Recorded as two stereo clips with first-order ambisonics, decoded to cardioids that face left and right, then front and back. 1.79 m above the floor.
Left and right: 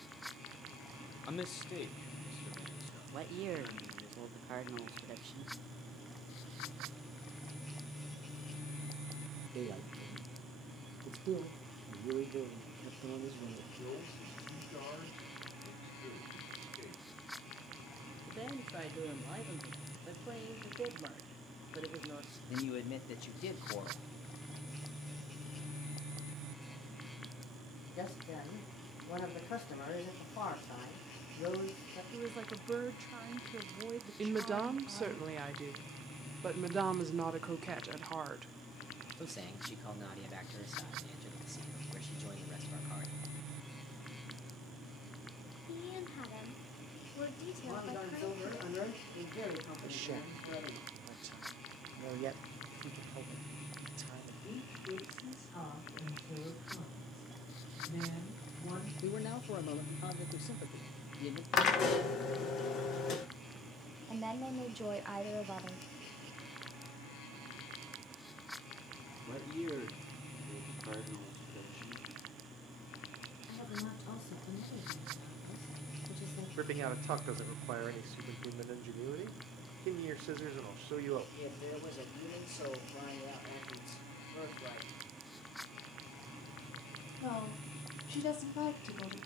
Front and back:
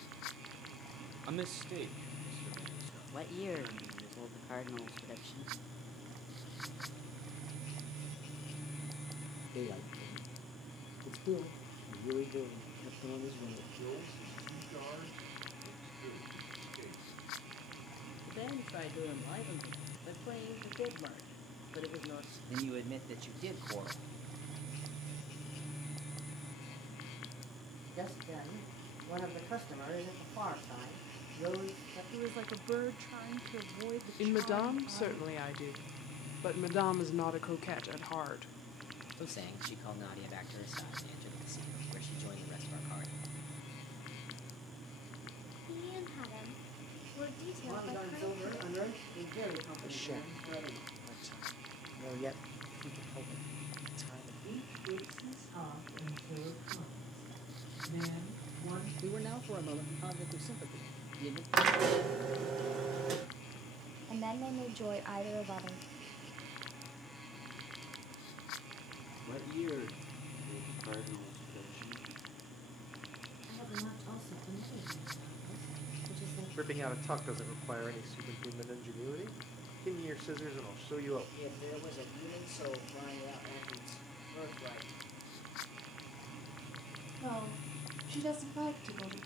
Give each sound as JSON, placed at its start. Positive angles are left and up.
{"t": 1.3, "sound": "a man speaking", "azimuth_deg": 160, "distance_m": 0.5}
{"t": 3.1, "sound": "a man speaking", "azimuth_deg": -60, "distance_m": 0.6}
{"t": 9.5, "sound": "a man speaking", "azimuth_deg": -45, "distance_m": 1.1}
{"t": 13.5, "sound": "a man speaking", "azimuth_deg": 145, "distance_m": 5.0}
{"t": 18.3, "sound": "a woman speaking", "azimuth_deg": -5, "distance_m": 1.5}
{"t": 22.5, "sound": "a man speaking", "azimuth_deg": 130, "distance_m": 0.8}
{"t": 28.0, "sound": "a man speaking", "azimuth_deg": 115, "distance_m": 2.5}
{"t": 32.1, "sound": "a woman speaking", "azimuth_deg": -160, "distance_m": 0.6}
{"t": 34.2, "sound": "a woman speaking", "azimuth_deg": -25, "distance_m": 0.6}
{"t": 39.2, "sound": "a man speaking", "azimuth_deg": 5, "distance_m": 1.2}
{"t": 45.7, "sound": "a woman speaking", "azimuth_deg": 50, "distance_m": 1.2}
{"t": 47.6, "sound": "a man speaking", "azimuth_deg": 125, "distance_m": 3.5}
{"t": 49.8, "sound": "a man speaking", "azimuth_deg": -90, "distance_m": 0.7}
{"t": 54.4, "sound": "a woman speaking", "azimuth_deg": 150, "distance_m": 4.0}
{"t": 59.0, "sound": "a man speaking", "azimuth_deg": 110, "distance_m": 0.5}
{"t": 61.5, "sound": "a drill", "azimuth_deg": 135, "distance_m": 1.2}
{"t": 64.1, "sound": "a woman speaking", "azimuth_deg": -155, "distance_m": 0.7}
{"t": 69.2, "sound": "a man speaking", "azimuth_deg": 20, "distance_m": 3.0}
{"t": 73.5, "sound": "a woman speaking", "azimuth_deg": 95, "distance_m": 2.5}
{"t": 76.6, "sound": "a man speaking", "azimuth_deg": -95, "distance_m": 1.0}
{"t": 81.3, "sound": "a man speaking", "azimuth_deg": 55, "distance_m": 3.0}
{"t": 87.2, "sound": "a woman speaking", "azimuth_deg": 105, "distance_m": 4.0}